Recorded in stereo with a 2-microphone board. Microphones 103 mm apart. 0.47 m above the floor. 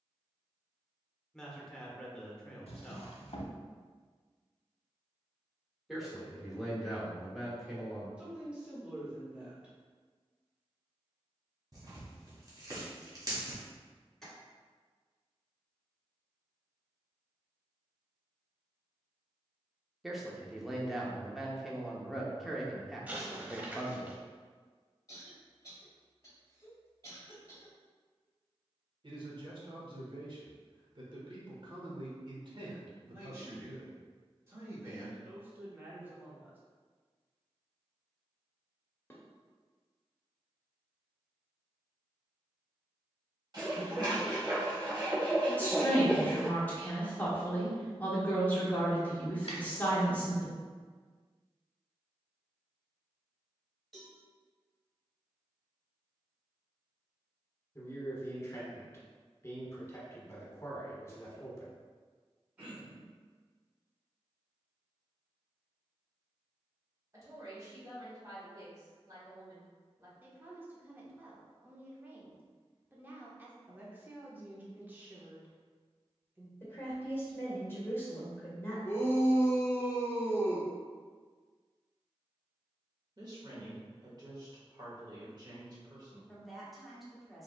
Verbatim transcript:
Master Tad read the trail of snow. Carefully, he leaned down when a man came along. Something simpler than that. Scarcely had he lain down when a man came along the road carrying a pack of big bundles. It is a just observation that the people commonly intend the Night public shooting. good. Tiny band. Still stood matters among us. It's strange, remarked Kenneth thoughtfully, while the girls regarded the youth with silent sympathy. The rear of the entrapment, being protected by the quarry, was left open. A Tory, she governed by the Whigs, like a woman. Like they promised to come at twelve, only it rained. But now, as Alexia Alexandrovitch shivered. The craftiest men in Jerusalem could not. Ooh! Miss Rennie had judged hardly of Jane's person. From that time to the present.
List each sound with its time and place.
1.3 s a man speaking: 5° left (ahead or behind), 0.9 m
2.7 s a drawer: 75° left (ahead or behind), 0.6 m
5.9 s a man speaking: centre (ahead or behind), 1.3 m
8.2 s a woman speaking: 10° right (ahead or behind), 1.3 m
11.7 s tearing paper: 40° right (ahead or behind), 1.6 m
14.2 s tapping: 5° left (ahead or behind), 1.7 m
20.0 s a man speaking: centre (ahead or behind), 0.7 m
23.1 s an explosion: 15° right (ahead or behind), 0.8 m
25.1 s a cough: 35° left (ahead or behind), 1.9 m
29.0 s a man speaking: 50° right (ahead or behind), 1.2 m
33.1 s a man speaking: 30° right (ahead or behind), 1.4 m
35.2 s a man speaking: 20° right (ahead or behind), 0.9 m
39.1 s dishes clattering: 25° left (ahead or behind), 0.9 m
43.5 s dishes clattering: 45° right (ahead or behind), 1.5 m
45.5 s a woman speaking: 15° left (ahead or behind), 1.3 m
49.5 s a snare drum: 70° left (ahead or behind), 0.9 m
53.9 s a cowbell: 5° left (ahead or behind), 1.4 m
57.8 s a man speaking: 25° left (ahead or behind), 1.2 m
62.6 s throat clearing: 15° right (ahead or behind), 1.8 m
67.1 s a woman speaking: 30° right (ahead or behind), 1.9 m
70.2 s a woman speaking: 20° right (ahead or behind), 0.8 m
73.7 s a woman speaking: 15° right (ahead or behind), 0.9 m
76.6 s a woman speaking: 25° left (ahead or behind), 1.7 m
78.8 s a shout: 25° left (ahead or behind), 1.0 m
83.2 s a woman speaking: 45° right (ahead or behind), 1.5 m
86.3 s a woman speaking: centre (ahead or behind), 1.0 m